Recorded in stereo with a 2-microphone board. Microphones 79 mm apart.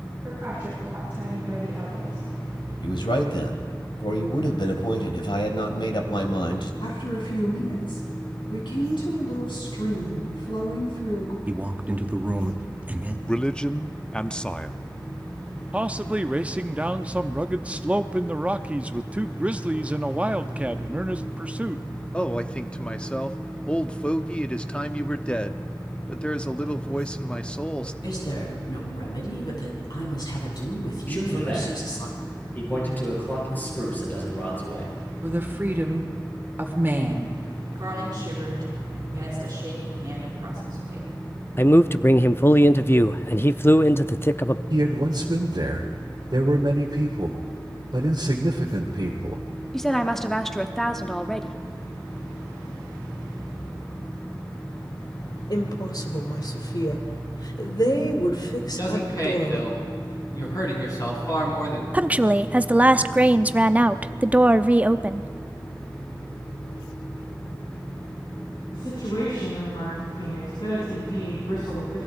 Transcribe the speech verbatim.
He was right then, for he would have been appointed if I had not made up my mind. After a few minutes, we came to a little stream flowing through. He walked into the room, and then religion and science. Possibly racing down some rugged slope in the Rockies with two grizzlies and a wildcat in earnest pursuit. Oh, I think to myself, old fogey, it is time you were dead. But there is a little voice in my soul. Is there no remedy but that I must have to do with you? Shoot for that. He pointed to a clump of spruce a dozen rods away. For the freedom of man. Carlin shivered as the shaking hand across his face. I moved to bring him fully into view, and he flew into the thick of a... He had once been there. There were many people, but insignificant people. You said I must have asked her a thousand already. Impossible, my Sophia. They would fix it. Doesn't pay, Bill. You're hurting yourself far more than... Punctually, as the last grains ran out, the door reopened. The situation in our thirty feet bristled with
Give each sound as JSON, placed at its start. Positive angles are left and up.
{"t": 0.2, "sound": "a woman speaking", "side_deg": -20, "distance_m": 9.0}
{"t": 2.8, "sound": "a man speaking", "side_deg": 75, "distance_m": 2.5}
{"t": 6.8, "sound": "a woman speaking", "side_deg": 80, "distance_m": 5.5}
{"t": 11.5, "sound": "a man speaking", "side_deg": -20, "distance_m": 1.4}
{"t": 13.3, "sound": "a man speaking", "side_deg": 10, "distance_m": 0.6}
{"t": 15.7, "sound": "a man speaking", "side_deg": -15, "distance_m": 0.7}
{"t": 22.1, "sound": "a man speaking", "side_deg": 15, "distance_m": 0.8}
{"t": 28.0, "sound": "a woman speaking", "side_deg": 60, "distance_m": 6.0}
{"t": 31.1, "sound": "a man speaking", "side_deg": 25, "distance_m": 10.0}
{"t": 35.2, "sound": "a woman speaking", "side_deg": -25, "distance_m": 2.0}
{"t": 37.8, "sound": "a woman speaking", "side_deg": -40, "distance_m": 6.0}
{"t": 41.6, "sound": "a man speaking", "side_deg": 30, "distance_m": 0.6}
{"t": 44.7, "sound": "a man speaking", "side_deg": -60, "distance_m": 1.8}
{"t": 49.7, "sound": "a woman speaking", "side_deg": 5, "distance_m": 1.0}
{"t": 55.5, "sound": "a woman speaking", "side_deg": 55, "distance_m": 2.5}
{"t": 58.7, "sound": "a man speaking", "side_deg": 50, "distance_m": 7.0}
{"t": 61.9, "sound": "a woman speaking", "side_deg": -20, "distance_m": 0.6}
{"t": 68.7, "sound": "a woman speaking", "side_deg": 70, "distance_m": 7.0}